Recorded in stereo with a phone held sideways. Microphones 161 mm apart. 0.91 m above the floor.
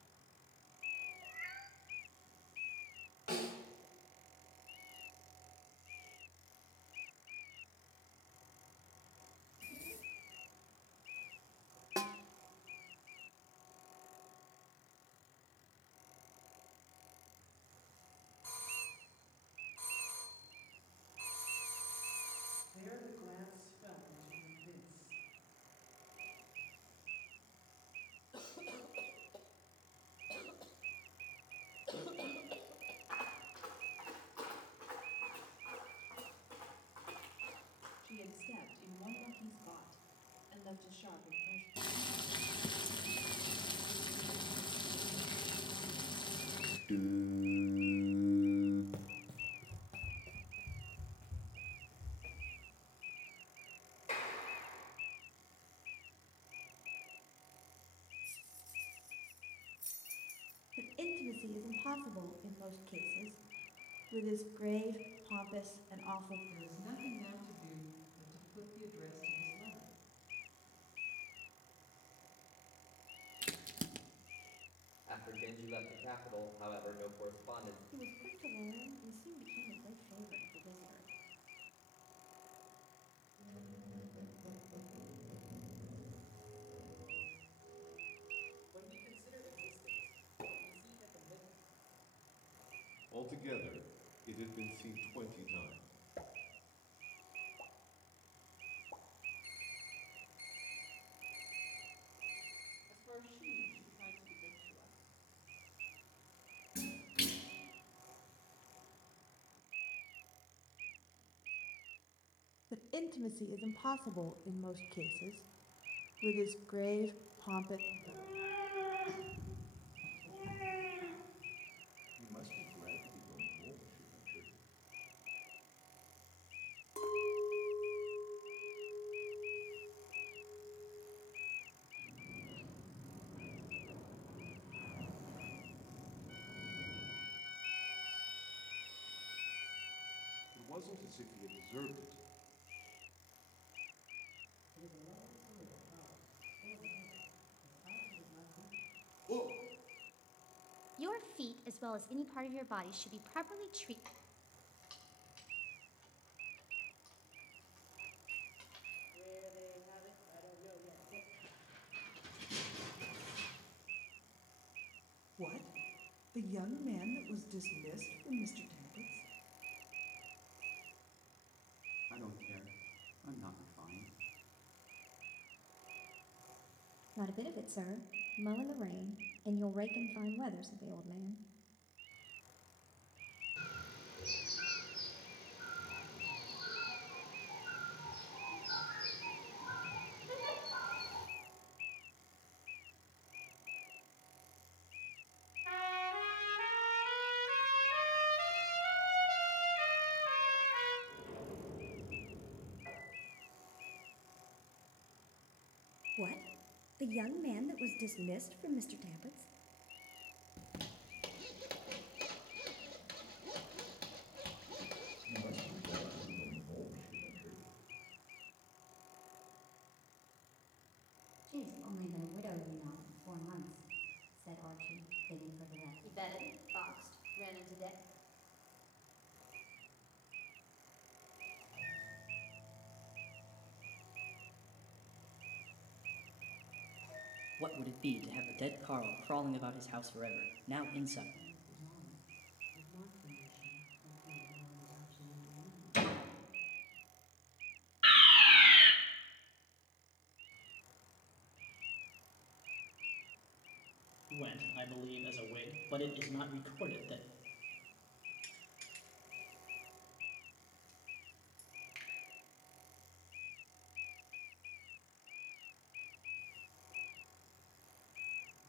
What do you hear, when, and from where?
1.2 s a cat meowing: 65° right (ahead or behind), 1.0 m
3.3 s a snare drum: 85° left, 3 m
9.5 s a zipper: 50° left (ahead or behind), 0.7 m
12.0 s a snare drum: 20° right (ahead or behind), 0.5 m
18.4 s a doorbell: 10° left (ahead or behind), 1.2 m
22.7 s a woman speaking: 30° right (ahead or behind), 6 m
28.3 s a cough: 30° left (ahead or behind), 1.0 m
33.1 s footsteps: 5° right (ahead or behind), 6.5 m; by 37.9 s 35° right (ahead or behind), 4.5 m
38.0 s a woman speaking: 50° left (ahead or behind), 1.9 m
41.8 s boiling: 30° left (ahead or behind), 0.5 m
46.9 s singing: 55° left (ahead or behind), 1.1 m
48.9 s running footsteps: 15° right (ahead or behind), 1.1 m; by 52.5 s 65° right (ahead or behind), 4.5 m
54.1 s a clap: 45° left (ahead or behind), 2.5 m
58.2 s keys jangling: 50° right (ahead or behind), 0.8 m
60.8 s a woman speaking: 45° right (ahead or behind), 1.1 m
66.5 s a woman speaking: 20° left (ahead or behind), 6 m
73.4 s a crack: 55° right (ahead or behind), 0.5 m
75.1 s a man speaking: 50° left (ahead or behind), 3.5 m
77.9 s a woman speaking: 40° right (ahead or behind), 1.1 m
83.4 s a squeak: 50° right (ahead or behind), 2.0 m
88.7 s a man speaking: 80° right, 3.5 m
90.4 s a splash: 70° left (ahead or behind), 2 m
93.1 s a man speaking: 50° left (ahead or behind), 1.7 m
96.2 s a pop: 75° left (ahead or behind), 1.1 m
99.4 s an alarm: 20° right (ahead or behind), 6.5 m
102.9 s a woman speaking: 35° left (ahead or behind), 3 m
106.8 s a splash: 75° left (ahead or behind), 3 m
112.7 s a woman speaking: 25° left (ahead or behind), 0.5 m
117.9 s a cat meowing: 50° right (ahead or behind), 3 m
122.2 s a man speaking: 25° right (ahead or behind), 2.5 m
127.0 s a clink: 45° left (ahead or behind), 0.9 m
132.0 s snoring: 15° left (ahead or behind), 6.5 m
136.3 s a violin: 10° left (ahead or behind), 1.0 m
140.6 s a man speaking: 25° left (ahead or behind), 1.7 m
144.8 s a man speaking: 20° right (ahead or behind), 4 m
149.3 s a shout: 70° left (ahead or behind), 1.7 m
151.0 s a woman speaking: 5° right (ahead or behind), 0.5 m
154.1 s keys jangling: 5° right (ahead or behind), 2.0 m
159.1 s a woman speaking: 55° left (ahead or behind), 1.5 m
161.3 s tearing paper: 40° right (ahead or behind), 5.5 m
165.4 s a woman speaking: 45° right (ahead or behind), 1.2 m
172.1 s a man speaking: 55° right (ahead or behind), 1.2 m
177.2 s a woman speaking: 25° right (ahead or behind), 0.8 m
183.6 s a bird: 80° left, 1.6 m
190.3 s a giggle: 70° right (ahead or behind), 4.5 m
195.7 s a trumpet: 60° right (ahead or behind), 2.5 m
201.1 s an explosion: 60° right (ahead or behind), 6 m
202.8 s a piano: centre (ahead or behind), 6.5 m
206.2 s a woman speaking: 60° right (ahead or behind), 0.6 m
210.6 s a zipper: 70° right (ahead or behind), 1.1 m
215.3 s a man speaking: 75° left (ahead or behind), 3 m
221.5 s a woman speaking: 20° right (ahead or behind), 3.5 m
226.0 s a woman speaking: 25° left (ahead or behind), 2.5 m
231.6 s a microwave: 15° left (ahead or behind), 5.5 m
237.6 s a man speaking: 40° right (ahead or behind), 0.8 m
241.3 s a woman speaking: 25° left (ahead or behind), 2.0 m
245.9 s a door slam: 60° left (ahead or behind), 2.5 m
248.0 s a fire alarm: 30° right (ahead or behind), 1.5 m
254.3 s a man speaking: 40° left (ahead or behind), 1.5 m
256.2 s a finger snap: 55° left (ahead or behind), 1.0 m
258.4 s crushing: 70° left (ahead or behind), 2.5 m
261.9 s a finger snap: centre (ahead or behind), 2.5 m